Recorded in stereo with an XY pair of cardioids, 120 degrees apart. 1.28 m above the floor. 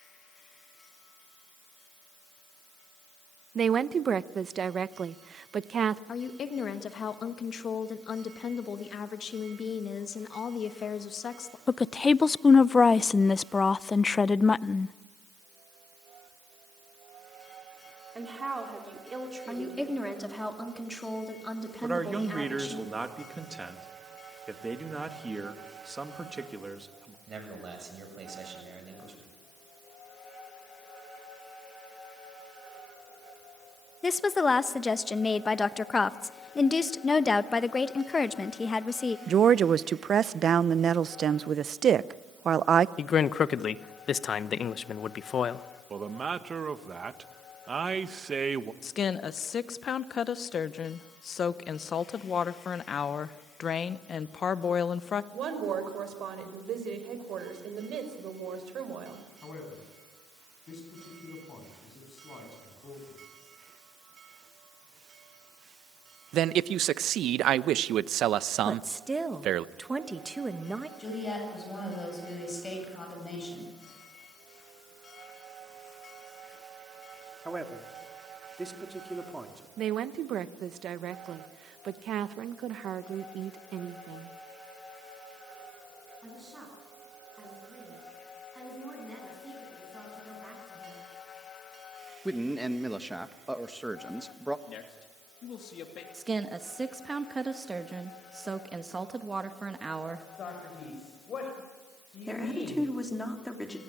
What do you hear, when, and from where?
3.5 s a woman speaking: 40° right, 0.8 m
6.1 s a woman speaking: 50° left, 1.4 m
11.7 s a woman speaking: 25° left, 0.5 m
18.1 s a woman speaking: 20° right, 3 m
19.5 s a woman speaking: 5° left, 3 m
21.8 s a man speaking: 15° right, 2 m
27.3 s a man speaking: 35° right, 7.5 m
34.0 s a woman speaking: 25° left, 0.9 m
39.3 s a woman speaking: 45° right, 0.6 m
43.0 s a man speaking: 45° left, 0.8 m
45.9 s a man speaking: 30° right, 1.3 m
48.8 s a woman speaking: 45° left, 0.9 m
55.3 s a woman speaking: 60° right, 4.5 m
59.4 s a man speaking: 35° left, 10 m
66.3 s a man speaking: 65° right, 0.7 m
68.7 s a woman speaking: 15° right, 1.4 m
71.0 s a woman speaking: 25° left, 9 m
77.5 s a man speaking: 15° right, 2.5 m
79.8 s a woman speaking: 60° right, 1.3 m
86.2 s a woman speaking: 10° right, 9.5 m
92.2 s a man speaking: 5° right, 1.4 m
94.7 s a man speaking: 60° left, 2.5 m
96.1 s a woman speaking: 20° right, 1.3 m
100.4 s a man speaking: 50° left, 5.5 m
102.3 s a woman speaking: 10° left, 3.5 m